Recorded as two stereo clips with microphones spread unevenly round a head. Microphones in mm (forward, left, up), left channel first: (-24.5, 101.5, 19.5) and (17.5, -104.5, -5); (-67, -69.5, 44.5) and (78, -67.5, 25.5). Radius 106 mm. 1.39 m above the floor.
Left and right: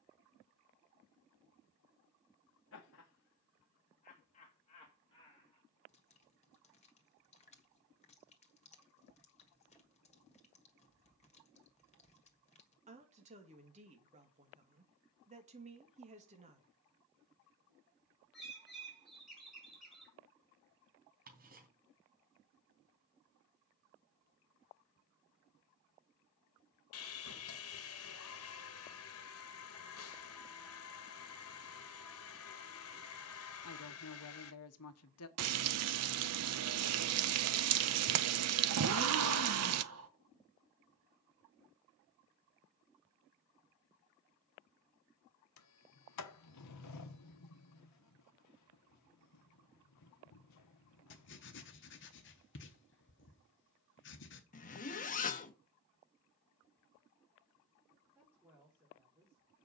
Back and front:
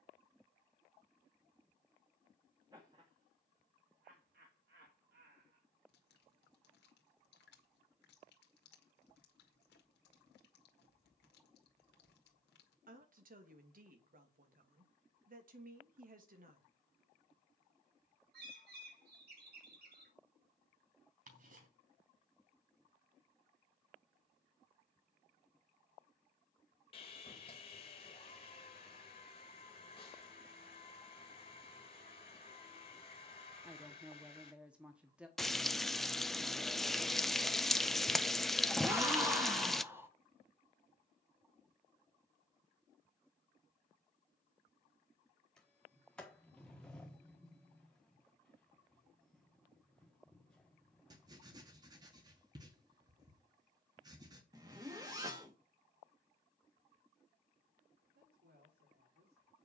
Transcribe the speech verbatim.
I ought to tell you indeed, Ralph went on, that to me he has denied. I don't know whether there is much of depth.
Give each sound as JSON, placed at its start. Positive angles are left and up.
{"t": 2.7, "sound": "laughter", "azimuth_deg": 75, "distance_m": 1.0}
{"t": 5.9, "sound": "dripping", "azimuth_deg": 160, "distance_m": 1.5}
{"t": 12.9, "sound": "a woman speaking", "azimuth_deg": -20, "distance_m": 2.5}
{"t": 18.3, "sound": "a bird", "azimuth_deg": 10, "distance_m": 4.5}
{"t": 21.3, "sound": "ticking", "azimuth_deg": -30, "distance_m": 3.0}
{"t": 26.9, "sound": "sawing", "azimuth_deg": 115, "distance_m": 1.2}
{"t": 33.6, "sound": "a woman speaking", "azimuth_deg": 85, "distance_m": 1.1}
{"t": 35.4, "sound": "frying", "azimuth_deg": -95, "distance_m": 0.7}
{"t": 38.8, "sound": "a gasp", "azimuth_deg": -70, "distance_m": 1.6}
{"t": 45.6, "sound": "a sliding door", "azimuth_deg": 95, "distance_m": 1.0}
{"t": 51.1, "sound": "writing", "azimuth_deg": 65, "distance_m": 1.2}
{"t": 54.5, "sound": "a zipper", "azimuth_deg": 75, "distance_m": 0.9}
{"t": 58.1, "sound": "a woman speaking", "azimuth_deg": 5, "distance_m": 4.0}